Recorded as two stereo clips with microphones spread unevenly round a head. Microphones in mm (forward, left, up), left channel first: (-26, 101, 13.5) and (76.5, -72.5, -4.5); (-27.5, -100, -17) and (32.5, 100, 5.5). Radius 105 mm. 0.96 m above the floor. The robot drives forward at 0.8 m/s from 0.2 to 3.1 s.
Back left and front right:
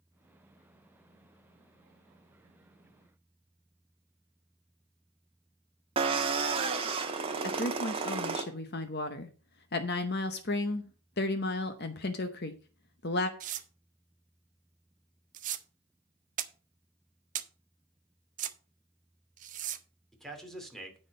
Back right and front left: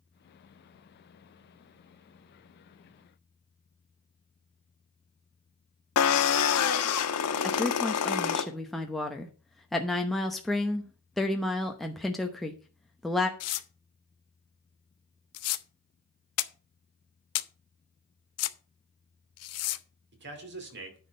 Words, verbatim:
At three points only should we find water. At Nine Mile Spring, Thirty Mile, and Pinto Creek. The last... He catches a snake,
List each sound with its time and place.
6.0 s a drill: 125° right, 0.9 m
7.4 s a woman speaking: 165° left, 0.8 m
13.4 s tearing paper: 115° right, 0.7 m
20.1 s a man speaking: 30° left, 2.5 m